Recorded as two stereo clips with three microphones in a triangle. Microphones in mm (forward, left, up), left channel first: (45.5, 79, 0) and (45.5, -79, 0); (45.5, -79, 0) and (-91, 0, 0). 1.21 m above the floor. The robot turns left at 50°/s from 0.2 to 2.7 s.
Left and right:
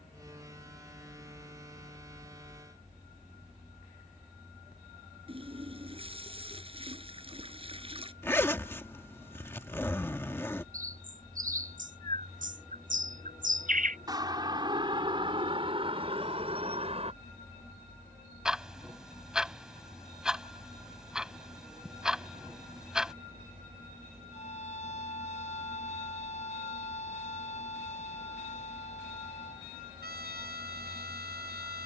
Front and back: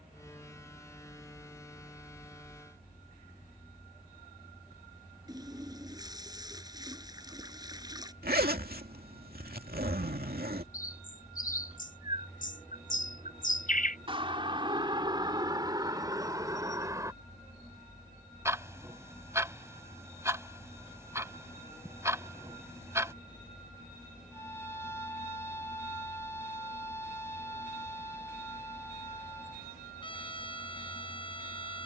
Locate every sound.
5.3 s a running tap: 145° right
8.2 s a zipper: 165° left
10.7 s a bird: 60° right
14.1 s a siren: 155° right; by 17.1 s 140° right
18.4 s ticking: 170° right
24.3 s a violin: 45° left
30.0 s a trumpet: 85° right